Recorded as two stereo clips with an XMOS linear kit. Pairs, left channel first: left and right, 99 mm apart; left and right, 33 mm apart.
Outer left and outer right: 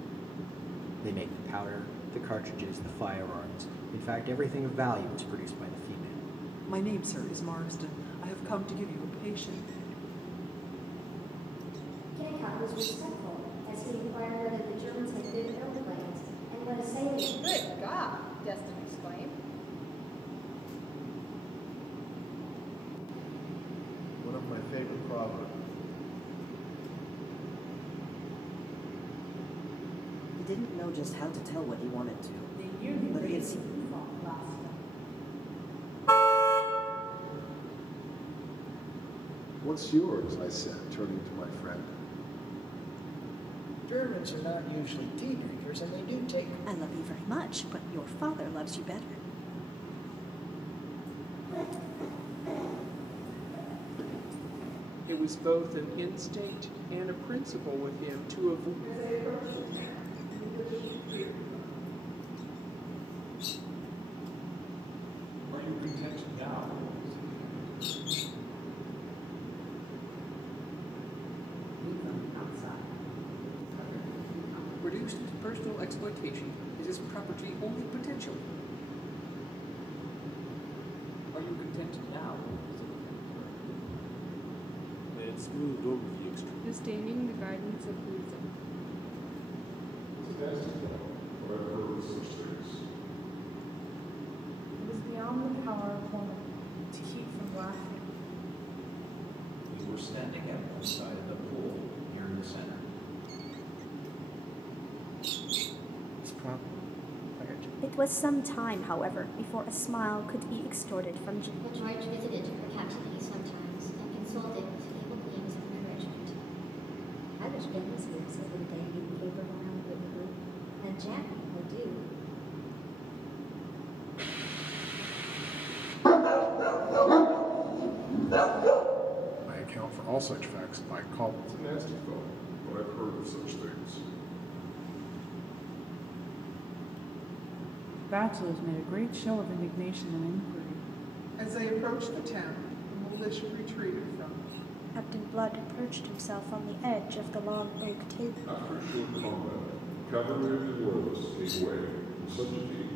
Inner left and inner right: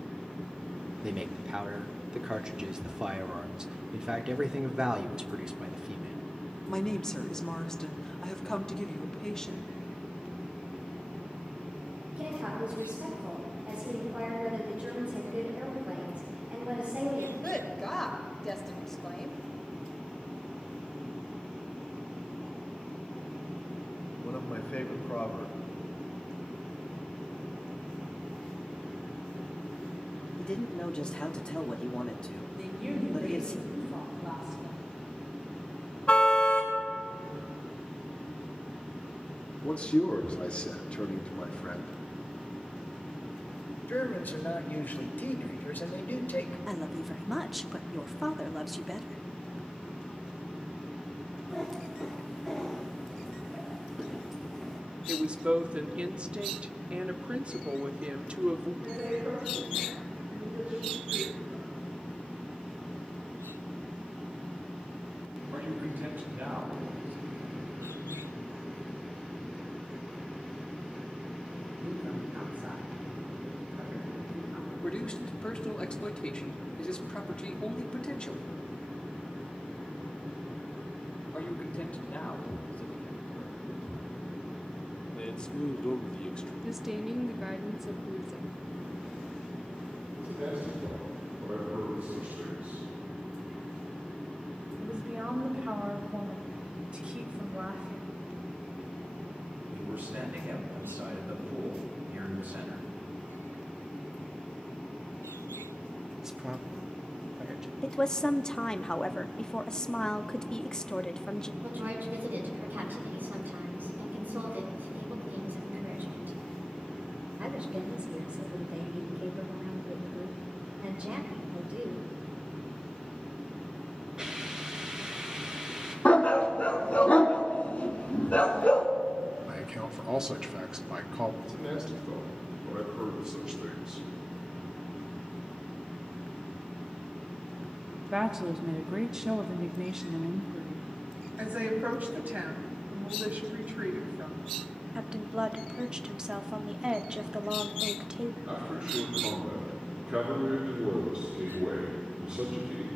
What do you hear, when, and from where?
1.0 s a man speaking: 25° right (ahead or behind), 1.0 m
6.7 s a woman speaking: 15° left (ahead or behind), 1.0 m
12.2 s a woman speaking: 45° right (ahead or behind), 4 m
17.4 s a woman speaking: 15° left (ahead or behind), 2 m
24.2 s a man speaking: 50° left (ahead or behind), 2 m
30.4 s a man speaking: 30° left (ahead or behind), 0.8 m
32.6 s a woman speaking: 20° right (ahead or behind), 9.5 m
36.1 s a car horn: 30° left (ahead or behind), 3.5 m
39.6 s a man speaking: 35° left (ahead or behind), 1.4 m
43.9 s a man speaking: 70° left (ahead or behind), 2 m
46.7 s a woman speaking: 5° right (ahead or behind), 0.8 m
51.5 s a cat meowing: centre (ahead or behind), 4 m
55.1 s a woman speaking: 35° right (ahead or behind), 1.0 m
58.8 s a woman speaking: 45° right (ahead or behind), 6.5 m
65.5 s a man speaking: 75° right (ahead or behind), 7.5 m
71.8 s a man speaking: 55° right (ahead or behind), 9 m
74.8 s a man speaking: 30° left (ahead or behind), 1.5 m
81.3 s a man speaking: 50° left (ahead or behind), 2.5 m
85.1 s a man speaking: 30° left (ahead or behind), 1.1 m
86.6 s a woman speaking: 10° right (ahead or behind), 0.6 m
90.2 s a man speaking: 75° right (ahead or behind), 6 m
94.8 s a woman speaking: 35° right (ahead or behind), 2.5 m
99.7 s a man speaking: 85° right, 8 m
106.2 s a man speaking: 15° right (ahead or behind), 0.7 m
107.8 s a woman speaking: 20° left (ahead or behind), 0.6 m
111.6 s a woman speaking: 80° right, 6.5 m
117.4 s a woman speaking: 40° right (ahead or behind), 1.8 m
124.2 s a hiss: 20° right (ahead or behind), 5.5 m
126.0 s a dog barking: 45° left (ahead or behind), 1.8 m
129.5 s a man speaking: 20° right (ahead or behind), 1.1 m
131.4 s a man speaking: 25° right (ahead or behind), 5 m
138.0 s a woman speaking: 20° right (ahead or behind), 0.8 m
141.4 s a woman speaking: 60° right (ahead or behind), 3.5 m
144.9 s a woman speaking: 25° right (ahead or behind), 0.8 m
148.5 s a man speaking: 40° right (ahead or behind), 5.5 m